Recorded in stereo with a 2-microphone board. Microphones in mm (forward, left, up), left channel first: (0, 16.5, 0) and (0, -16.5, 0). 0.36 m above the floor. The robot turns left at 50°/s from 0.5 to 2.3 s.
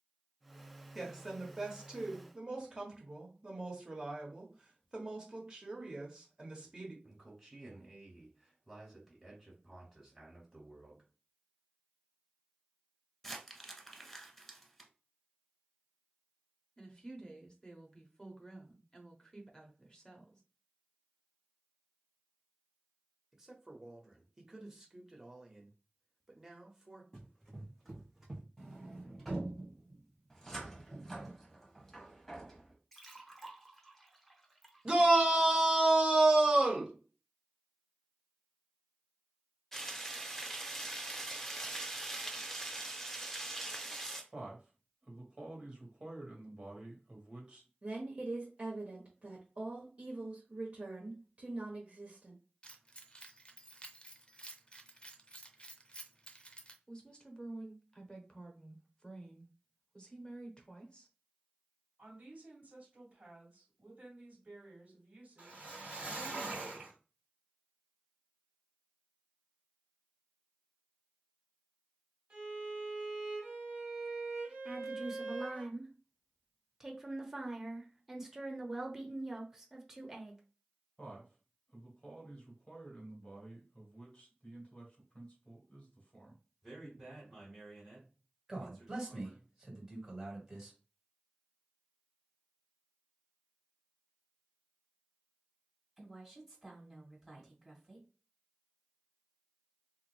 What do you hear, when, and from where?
0.9 s a woman speaking: 5° right (ahead or behind), 1.2 m; by 6.9 s 25° right (ahead or behind), 1.2 m
7.0 s a man speaking: centre (ahead or behind), 1.5 m
13.2 s crumpling: 5° left (ahead or behind), 0.8 m
16.8 s a woman speaking: 20° left (ahead or behind), 0.8 m
23.3 s a man speaking: 15° right (ahead or behind), 0.9 m
27.1 s running footsteps: 20° left (ahead or behind), 1.6 m; by 28.4 s 20° right (ahead or behind), 1.3 m
28.6 s a sliding door: centre (ahead or behind), 2.5 m
30.3 s a cupboard door: 10° left (ahead or behind), 1.0 m
32.9 s a splash: 5° left (ahead or behind), 0.8 m
34.9 s a shout: 30° right (ahead or behind), 1.2 m
39.7 s frying: 15° left (ahead or behind), 0.6 m
44.3 s a man speaking: 30° right (ahead or behind), 1.4 m
47.8 s a woman speaking: 35° right (ahead or behind), 1.0 m
52.6 s keys jangling: 30° left (ahead or behind), 0.5 m
56.9 s a woman speaking: 30° left (ahead or behind), 0.9 m
62.0 s a woman speaking: 40° right (ahead or behind), 2 m
65.4 s a whoosh: 50° right (ahead or behind), 1.9 m
72.3 s a violin: 35° right (ahead or behind), 1.0 m
74.7 s a woman speaking: 15° right (ahead or behind), 0.8 m
81.0 s a man speaking: 30° left (ahead or behind), 1.9 m
86.6 s a man speaking: centre (ahead or behind), 1.9 m
88.5 s a man speaking: 20° right (ahead or behind), 1.8 m
96.0 s a woman speaking: 10° right (ahead or behind), 1.9 m